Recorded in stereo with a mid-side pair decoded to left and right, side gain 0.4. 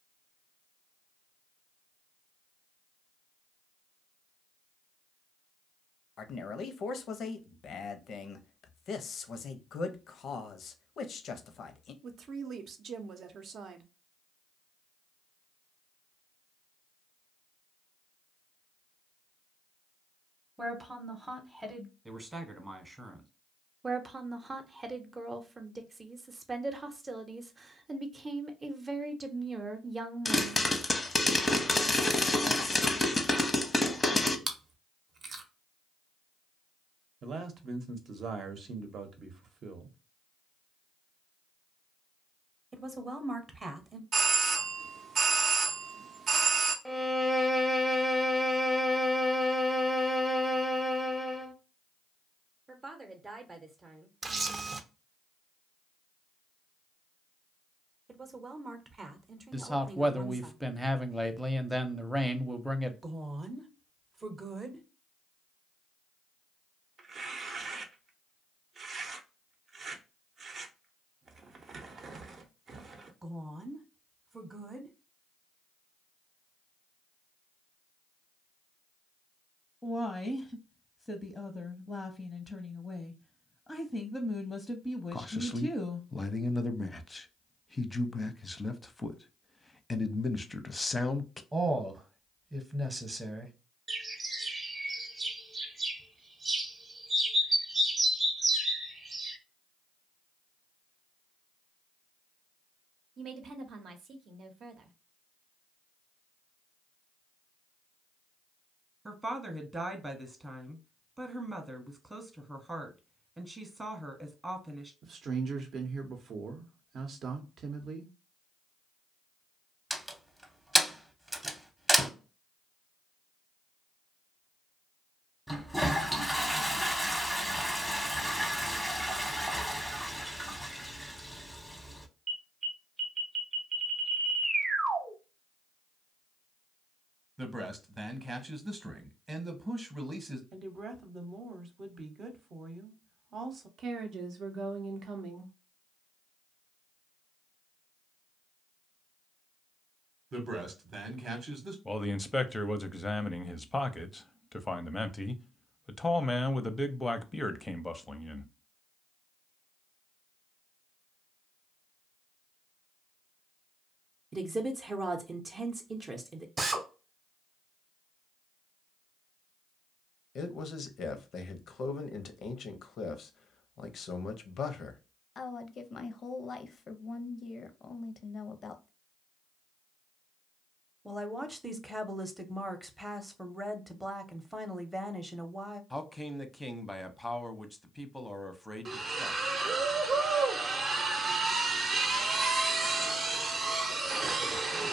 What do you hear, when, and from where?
6.2 s a man speaking: 60° left, 0.6 m
12.0 s a woman speaking: 65° right, 0.5 m
20.6 s a woman speaking: 15° right, 0.7 m
22.1 s a man speaking: 20° right, 0.9 m
23.8 s a woman speaking: 30° right, 0.6 m
30.2 s a pop: 20° left, 0.6 m
34.5 s chewing: 55° right, 0.7 m
37.2 s a man speaking: 60° right, 0.7 m
42.7 s a woman speaking: 35° right, 0.8 m
44.1 s a doorbell: 60° right, 0.5 m
46.9 s a violin: straight ahead, 0.5 m
52.7 s a woman speaking: 35° right, 0.6 m
54.2 s a camera shutter: 40° right, 0.6 m
58.1 s a woman speaking: 40° right, 0.6 m
59.5 s a man speaking: 5° right, 0.6 m
63.0 s a woman speaking: 40° right, 0.7 m
67.0 s tearing paper: 55° right, 0.6 m
73.2 s a woman speaking: 30° right, 0.9 m
79.8 s a woman speaking: 15° left, 0.6 m
85.1 s a man speaking: 20° left, 0.6 m
91.5 s a man speaking: 25° right, 0.8 m
93.9 s a bird: 35° right, 0.8 m
103.2 s a woman speaking: 70° right, 0.6 m
109.0 s a woman speaking: 20° right, 0.9 m
115.0 s a man speaking: 60° right, 0.6 m
119.9 s a door slam: 10° right, 0.7 m
125.5 s a toilet flushing: 5° right, 0.7 m
132.3 s an alarm: 45° right, 0.8 m
137.4 s a man speaking: 30° right, 0.9 m
140.5 s a woman speaking: 55° right, 0.8 m
143.8 s a woman speaking: 70° right, 0.5 m
150.3 s a man speaking: 55° right, 0.8 m
151.8 s a man speaking: 15° left, 0.5 m
164.3 s a woman speaking: 35° right, 0.5 m
166.6 s a drill: 35° right, 0.9 m
170.3 s a man speaking: 65° left, 0.6 m
175.3 s a woman speaking: 55° left, 0.5 m
181.1 s a woman speaking: 15° right, 0.6 m
185.9 s a man speaking: 5° left, 0.6 m
188.8 s a splash: 45° right, 0.6 m